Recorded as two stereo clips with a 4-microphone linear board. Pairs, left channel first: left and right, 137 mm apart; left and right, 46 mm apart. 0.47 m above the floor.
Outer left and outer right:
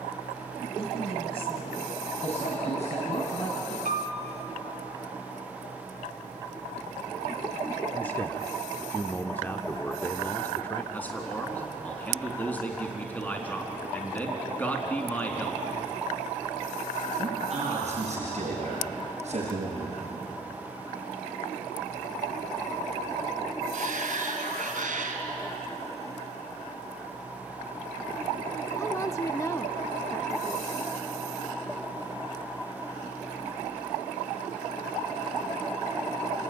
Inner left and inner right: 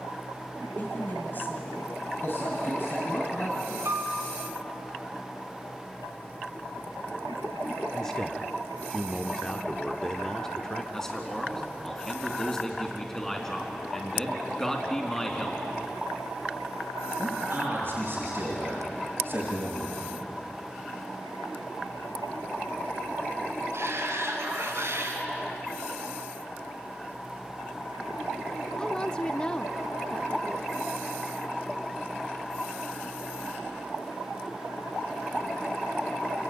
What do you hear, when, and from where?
0.8 s a woman speaking: 45° left (ahead or behind), 2.5 m
2.2 s a man speaking: 55° left (ahead or behind), 4 m
3.9 s a piano: 75° right (ahead or behind), 4 m
7.9 s a man speaking: 15° left (ahead or behind), 0.9 m
10.9 s a man speaking: 10° left (ahead or behind), 4 m
17.2 s a man speaking: 55° right (ahead or behind), 6.5 m
23.7 s a shout: 70° right (ahead or behind), 4 m
28.8 s a woman speaking: 20° left (ahead or behind), 0.7 m